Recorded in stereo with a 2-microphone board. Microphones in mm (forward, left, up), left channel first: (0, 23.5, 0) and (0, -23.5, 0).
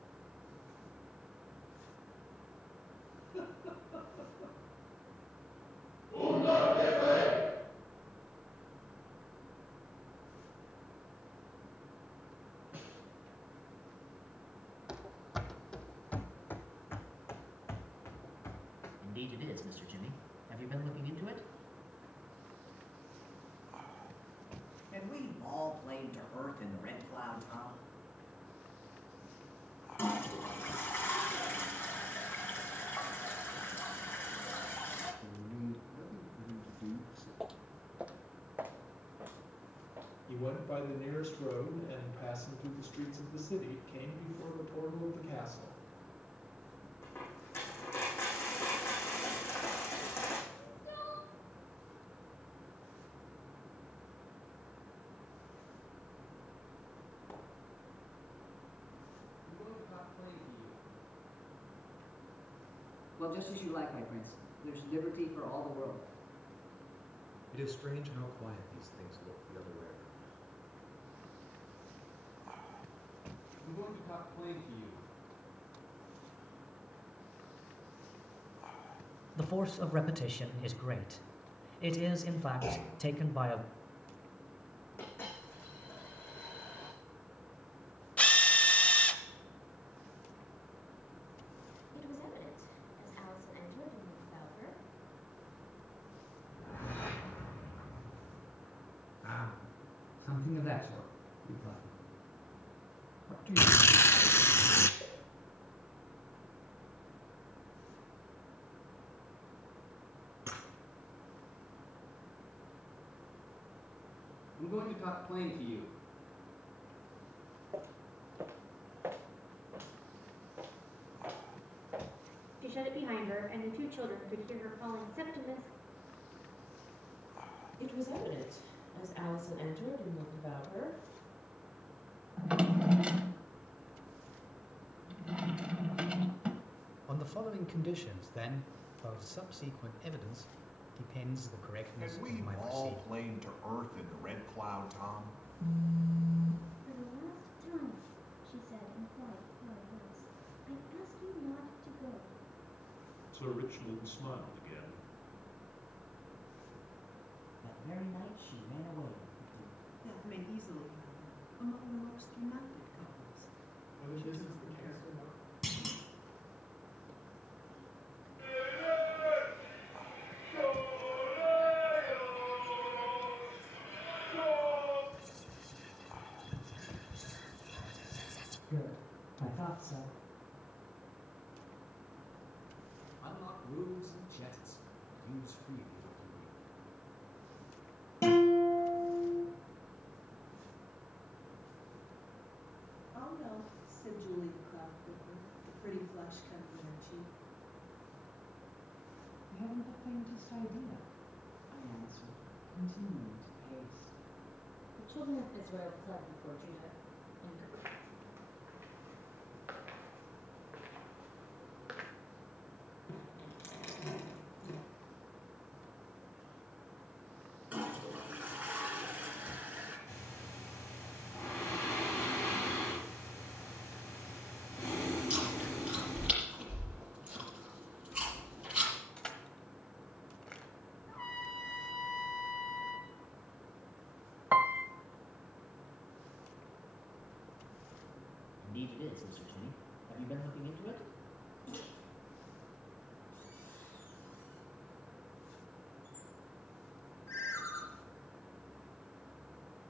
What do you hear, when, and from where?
3.2 s laughter: 70° left (ahead or behind), 6.5 m
6.1 s a shout: 75° left (ahead or behind), 8.5 m
12.7 s a snare drum: 35° right (ahead or behind), 4 m
14.9 s running footsteps: 20° right (ahead or behind), 0.9 m; by 18.9 s 75° left (ahead or behind), 2.5 m
19.0 s a man speaking: 40° right (ahead or behind), 2.5 m
24.9 s a man speaking: 50° left (ahead or behind), 4 m
30.0 s a toilet flushing: 50° left (ahead or behind), 2.5 m
35.2 s a man speaking: 5° left (ahead or behind), 4 m
37.4 s footsteps: 10° right (ahead or behind), 0.5 m; by 40.1 s 40° right (ahead or behind), 2 m
40.3 s a man speaking: 70° left (ahead or behind), 7.5 m
47.0 s a dropped coin: 65° left (ahead or behind), 7.5 m
50.5 s crying: 65° left (ahead or behind), 2.5 m
57.3 s a splash: 45° left (ahead or behind), 2.5 m
59.5 s a man speaking: 70° left (ahead or behind), 3 m
63.2 s a man speaking: 45° left (ahead or behind), 3.5 m
67.5 s a man speaking: 5° left (ahead or behind), 3.5 m
73.6 s a man speaking: 50° left (ahead or behind), 2.5 m
79.4 s a man speaking: 5° left (ahead or behind), 1.1 m
82.6 s a clunk: 65° left (ahead or behind), 6.5 m
85.0 s a dropped coin: 50° left (ahead or behind), 8 m
88.2 s a drill: 30° left (ahead or behind), 0.6 m
91.9 s a woman speaking: 65° left (ahead or behind), 2.5 m
96.5 s a whoosh: 50° left (ahead or behind), 6 m
99.2 s a man speaking: 45° left (ahead or behind), 3 m
103.6 s tearing paper: 70° left (ahead or behind), 0.6 m
105.0 s a pop: 70° left (ahead or behind), 9 m
110.5 s breaking glass: 70° right (ahead or behind), 4.5 m
114.6 s a man speaking: 30° left (ahead or behind), 2.5 m
117.7 s footsteps: 75° right (ahead or behind), 1.3 m; by 122.1 s 30° right (ahead or behind), 3.5 m
122.6 s a woman speaking: 50° right (ahead or behind), 5.5 m
127.8 s a woman speaking: 75° left (ahead or behind), 7.5 m
132.4 s a drawer: 25° right (ahead or behind), 0.8 m
137.1 s a man speaking: 5° right (ahead or behind), 1.0 m
142.0 s a man speaking: 10° right (ahead or behind), 1.6 m
145.4 s a phone buzzing: 50° right (ahead or behind), 3.5 m
146.9 s a woman speaking: 5° right (ahead or behind), 4.5 m
153.3 s a man speaking: 60° left (ahead or behind), 3 m
157.6 s a man speaking: 55° left (ahead or behind), 2.0 m
160.0 s a woman speaking: 40° left (ahead or behind), 3 m
164.0 s a man speaking: 50° left (ahead or behind), 5 m
165.6 s a clunk: 5° left (ahead or behind), 2 m
168.4 s singing: 65° left (ahead or behind), 4 m
175.1 s whispering: 5° left (ahead or behind), 1.1 m
178.7 s a woman speaking: 45° left (ahead or behind), 6.5 m
183.2 s a man speaking: 65° left (ahead or behind), 3.5 m
188.2 s a guitar: 75° left (ahead or behind), 6.5 m
193.1 s a woman speaking: 50° left (ahead or behind), 5.5 m
199.5 s a woman speaking: 35° left (ahead or behind), 2.5 m
205.0 s a woman speaking: 40° left (ahead or behind), 8.5 m
207.7 s footsteps: 55° right (ahead or behind), 5 m; by 212.1 s 10° right (ahead or behind), 2.5 m
213.1 s dripping: 60° left (ahead or behind), 4 m
217.7 s a toilet flushing: 35° right (ahead or behind), 3 m
220.1 s breathing: 65° left (ahead or behind), 9 m
225.3 s chewing: 25° right (ahead or behind), 5.5 m
229.2 s crushing: 20° left (ahead or behind), 1.4 m
231.1 s a trumpet: 35° left (ahead or behind), 2.5 m
234.5 s a piano: 40° right (ahead or behind), 0.6 m
238.6 s a man speaking: 40° left (ahead or behind), 8.5 m
241.7 s a microwave: 45° left (ahead or behind), 7 m
247.3 s a ringtone: 70° left (ahead or behind), 3 m